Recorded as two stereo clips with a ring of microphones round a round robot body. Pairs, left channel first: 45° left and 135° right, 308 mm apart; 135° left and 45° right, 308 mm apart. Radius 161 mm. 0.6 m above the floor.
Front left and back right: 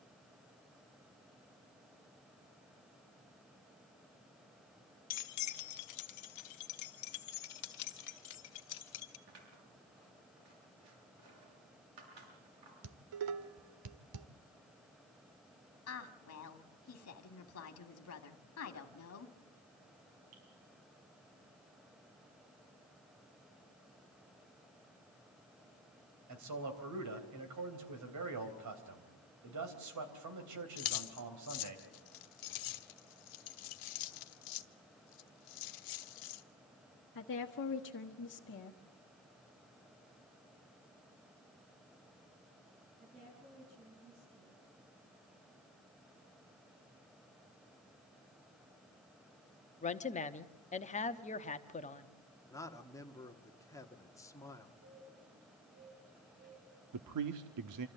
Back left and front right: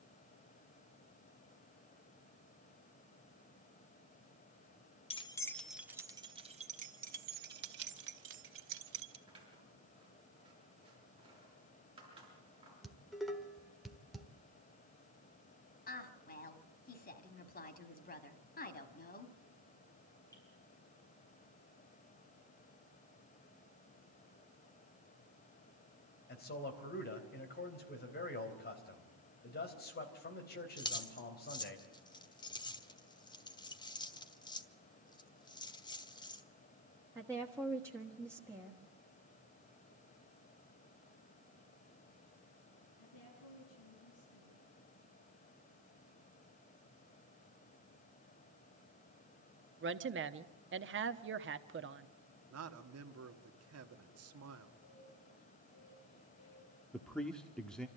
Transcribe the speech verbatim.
Ah, well, he said in reply to his brother, I don't know. At Sola Peruta, in accordance with a very old custom, the dust swept from the churches on Palm Sunday I therefore returned in despair. I therefore returned in despair. Run to Mammy and have your hat put on. Not a member of the cabinet smiled. The priest examined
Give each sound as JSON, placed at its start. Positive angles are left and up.
{"t": 5.1, "sound": "keys jangling", "azimuth_deg": 65, "distance_m": 0.9}
{"t": 9.3, "sound": "scissors", "azimuth_deg": -120, "distance_m": 7.0}
{"t": 12.8, "sound": "dishes clattering", "azimuth_deg": -135, "distance_m": 1.2}
{"t": 15.9, "sound": "a woman speaking", "azimuth_deg": 80, "distance_m": 1.7}
{"t": 20.3, "sound": "dripping", "azimuth_deg": -145, "distance_m": 8.0}
{"t": 26.3, "sound": "a man speaking", "azimuth_deg": -165, "distance_m": 3.5}
{"t": 30.8, "sound": "keys jangling", "azimuth_deg": 60, "distance_m": 1.2}
{"t": 37.1, "sound": "a woman speaking", "azimuth_deg": 30, "distance_m": 1.4}
{"t": 43.0, "sound": "a woman speaking", "azimuth_deg": 160, "distance_m": 8.0}
{"t": 49.8, "sound": "a woman speaking", "azimuth_deg": -15, "distance_m": 1.0}
{"t": 52.5, "sound": "a man speaking", "azimuth_deg": -35, "distance_m": 1.5}
{"t": 54.8, "sound": "a bird", "azimuth_deg": 160, "distance_m": 4.0}
{"t": 56.9, "sound": "a man speaking", "azimuth_deg": -135, "distance_m": 1.0}